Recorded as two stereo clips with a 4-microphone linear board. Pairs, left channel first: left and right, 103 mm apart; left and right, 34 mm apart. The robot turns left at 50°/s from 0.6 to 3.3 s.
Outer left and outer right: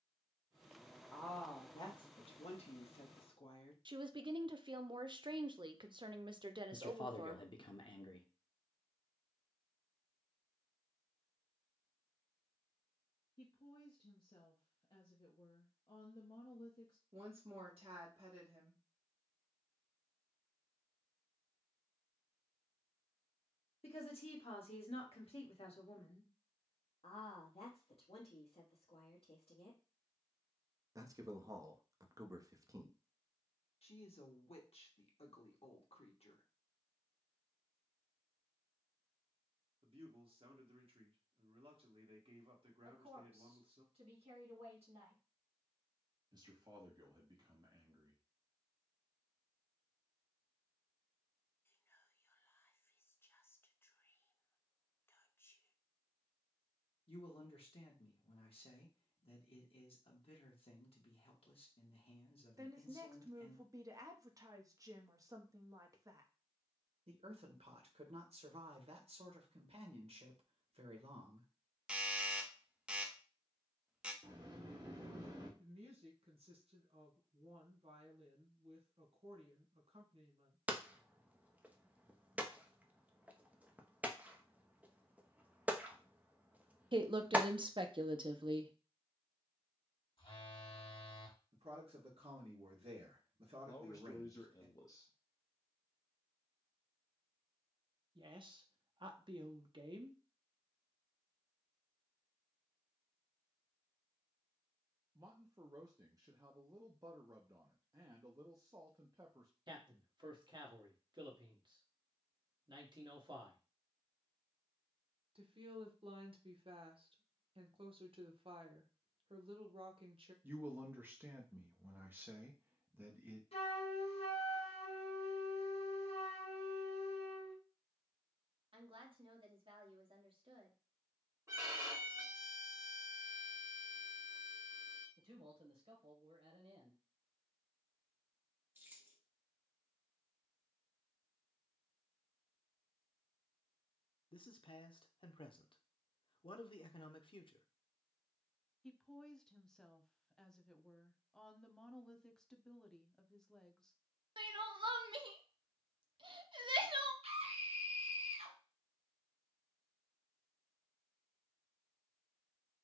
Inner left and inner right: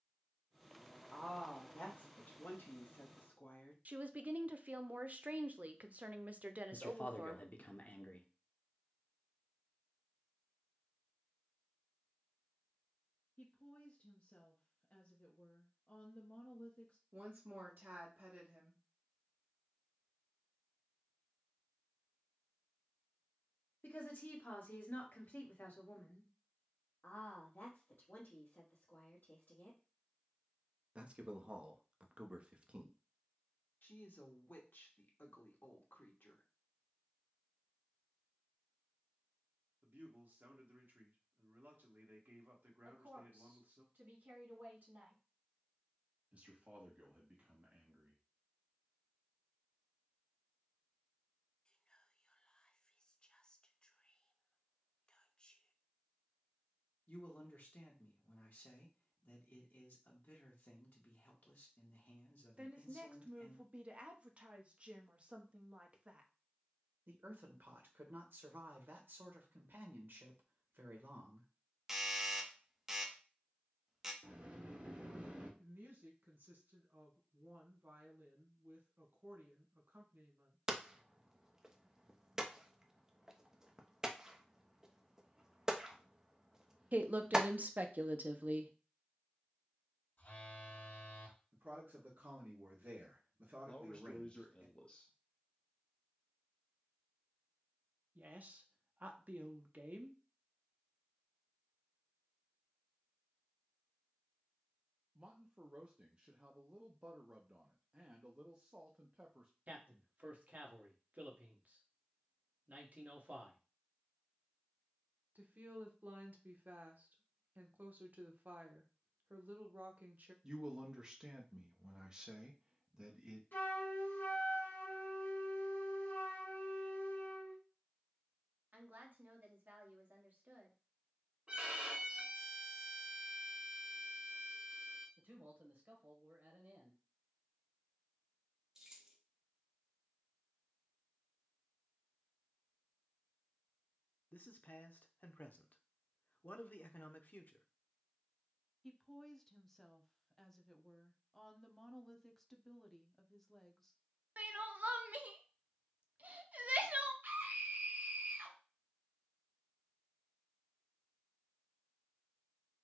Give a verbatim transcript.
Ah, that's the twenties, said the squire. She was beginning to feel more strangely concerning Mister Dennis Mister Fothergill Oglethorpe. had become angry. He poised himself, as if it were, on the monolithic... Once more Tad petted him. Because a tea party is not complete without a woman. Ah, that's the twenties, said the squire, tasting it. Baskerville Hall, October fifteenth. She is a witch, the ugly old creature. The bugles sounded the retreat, and reluctantly they gave up the ground which they had won with so... to be carried away tonight. Mister Fothergill had become angry. You know your life is just a dream, don't you? You will understand me when I say that it is a bitter thing to be helpless in the hands of then an insolent... Then his next move and... will be to advertise Jim or something like that. The earthen pot could not survive that sort of companionship very long. The music consisted of one violin with accordion accompaniment. Kate looked at him speculatively. The products of the colony were there, methodically arranged. Our stories are endless. Yes, at the old game. Mutton for roasting should have a little butter rubbed on it, and a little salt and pepper. Captain, First Cavalry, Philippines, nineteen oh five. To feel if blinds be fast, and closer to the fire, her little rocking chair... You will understand me when I say that it... I'm glad to know that his value is understood. The tumult and the scuffle were at an end. This is past and present. What of the economic future? He poised himself, as if it were, on the monolithic stability of his legs. They don't love me! They don't...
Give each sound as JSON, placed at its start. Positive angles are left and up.
{"t": 1.1, "sound": "a woman speaking", "azimuth_deg": 175, "distance_m": 0.9}
{"t": 3.9, "sound": "a woman speaking", "side_deg": -50, "distance_m": 0.5}
{"t": 6.7, "sound": "a man speaking", "side_deg": 50, "distance_m": 0.6}
{"t": 13.4, "sound": "a woman speaking", "side_deg": 50, "distance_m": 0.8}
{"t": 17.1, "sound": "a woman speaking", "side_deg": -75, "distance_m": 1.6}
{"t": 23.8, "sound": "a woman speaking", "side_deg": 70, "distance_m": 1.4}
{"t": 27.0, "sound": "a woman speaking", "side_deg": 75, "distance_m": 1.1}
{"t": 30.9, "sound": "a man speaking", "side_deg": -35, "distance_m": 0.7}
{"t": 33.8, "sound": "a woman speaking", "side_deg": 75, "distance_m": 1.1}
{"t": 39.8, "sound": "a man speaking", "side_deg": -65, "distance_m": 1.4}
{"t": 42.8, "sound": "a woman speaking", "side_deg": -80, "distance_m": 2.0}
{"t": 46.3, "sound": "a man speaking", "side_deg": -45, "distance_m": 1.8}
{"t": 51.6, "sound": "whispering", "side_deg": 25, "distance_m": 0.6}
{"t": 57.1, "sound": "a man speaking", "side_deg": 65, "distance_m": 1.1}
{"t": 62.6, "sound": "a woman speaking", "side_deg": -35, "distance_m": 0.8}
{"t": 67.1, "sound": "a woman speaking", "side_deg": -85, "distance_m": 1.3}
{"t": 71.9, "sound": "a doorbell", "side_deg": -10, "distance_m": 0.7}
{"t": 74.2, "sound": "a sliding door", "side_deg": -40, "distance_m": 1.2}
{"t": 75.6, "sound": "a woman speaking", "side_deg": -75, "distance_m": 1.4}
{"t": 80.7, "sound": "hammering", "side_deg": -15, "distance_m": 0.6}
{"t": 86.9, "sound": "a woman speaking", "side_deg": -50, "distance_m": 0.5}
{"t": 90.2, "sound": "a phone buzzing", "side_deg": 60, "distance_m": 1.2}
{"t": 91.5, "sound": "a man speaking", "side_deg": -80, "distance_m": 1.8}
{"t": 93.7, "sound": "a man speaking", "side_deg": 35, "distance_m": 0.7}
{"t": 98.2, "sound": "a woman speaking", "side_deg": -55, "distance_m": 0.8}
{"t": 105.2, "sound": "a man speaking", "side_deg": -35, "distance_m": 0.6}
{"t": 109.7, "sound": "a man speaking", "side_deg": -50, "distance_m": 1.2}
{"t": 115.3, "sound": "a woman speaking", "side_deg": -60, "distance_m": 0.8}
{"t": 120.4, "sound": "a man speaking", "side_deg": -20, "distance_m": 0.7}
{"t": 123.5, "sound": "a flute", "side_deg": 70, "distance_m": 0.8}
{"t": 128.7, "sound": "a woman speaking", "side_deg": -60, "distance_m": 1.2}
{"t": 131.5, "sound": "a violin", "side_deg": -35, "distance_m": 2.0}
{"t": 135.2, "sound": "a man speaking", "side_deg": -75, "distance_m": 1.1}
{"t": 138.8, "sound": "keys jangling", "side_deg": -20, "distance_m": 0.9}
{"t": 144.3, "sound": "a man speaking", "side_deg": 55, "distance_m": 0.6}
{"t": 148.8, "sound": "a woman speaking", "side_deg": 5, "distance_m": 0.6}
{"t": 154.4, "sound": "crying", "side_deg": -50, "distance_m": 0.5}
{"t": 157.2, "sound": "a scream", "side_deg": -75, "distance_m": 1.1}